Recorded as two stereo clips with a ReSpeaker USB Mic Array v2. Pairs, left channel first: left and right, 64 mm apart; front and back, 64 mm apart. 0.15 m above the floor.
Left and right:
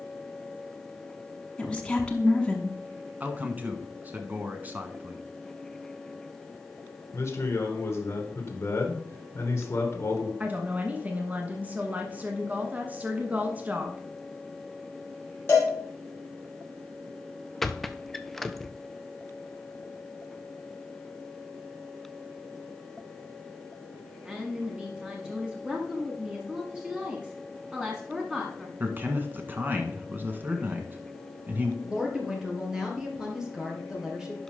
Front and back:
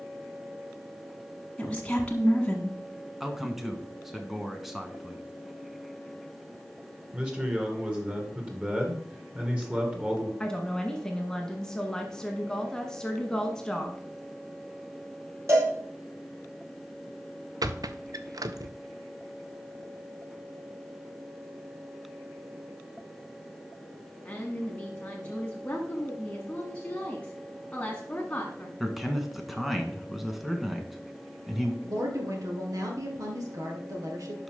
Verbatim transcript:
It was Captain Mervyn. I'll come too, said Gore excitedly. Mister Young was then put to bed, and he slept all the... I don't know anything in London so like Sir Dugald as Sir Dugald's dog. And in the meantime, Joan is welcome with me as long as she likes. I'll ask for a cot for her. Sir Kenneth the Kind was the third knight, and he... Lord de Winter will now be upon his guard if the letter should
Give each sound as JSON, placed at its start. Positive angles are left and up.
{"t": 1.6, "sound": "a woman speaking", "azimuth_deg": 35, "distance_m": 1.2}
{"t": 3.2, "sound": "a man speaking", "azimuth_deg": -95, "distance_m": 1.1}
{"t": 7.1, "sound": "a man speaking", "azimuth_deg": 115, "distance_m": 2.5}
{"t": 10.4, "sound": "a woman speaking", "azimuth_deg": -65, "distance_m": 1.2}
{"t": 15.5, "sound": "a cowbell", "azimuth_deg": 140, "distance_m": 4.0}
{"t": 17.6, "sound": "a squeak", "azimuth_deg": 175, "distance_m": 0.5}
{"t": 24.2, "sound": "a woman speaking", "azimuth_deg": -35, "distance_m": 1.5}
{"t": 28.8, "sound": "a man speaking", "azimuth_deg": -95, "distance_m": 1.3}
{"t": 31.8, "sound": "a woman speaking", "azimuth_deg": -170, "distance_m": 2.5}